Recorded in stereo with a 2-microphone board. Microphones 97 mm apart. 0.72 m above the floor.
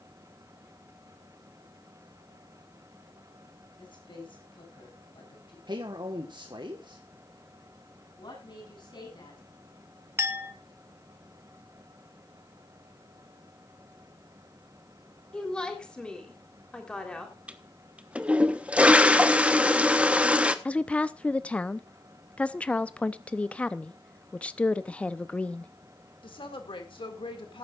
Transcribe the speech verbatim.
Pay our own slaves? What made you say that? He likes me, I got out. As we passed through the town, Cousin Charles pointed to the academy, which stood at the head of a green. To celebrate so great a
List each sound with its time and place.
3.8 s a woman speaking: 60° left (ahead or behind), 6.5 m
5.7 s a man speaking: 55° right (ahead or behind), 1.4 m
8.2 s a woman speaking: 60° left (ahead or behind), 8 m
10.2 s a clink: 25° right (ahead or behind), 0.8 m
15.3 s a woman speaking: 10° left (ahead or behind), 3.5 m
17.5 s a toilet flushing: 15° right (ahead or behind), 0.9 m
20.6 s a woman speaking: 15° left (ahead or behind), 0.6 m
26.2 s a woman speaking: 65° left (ahead or behind), 2 m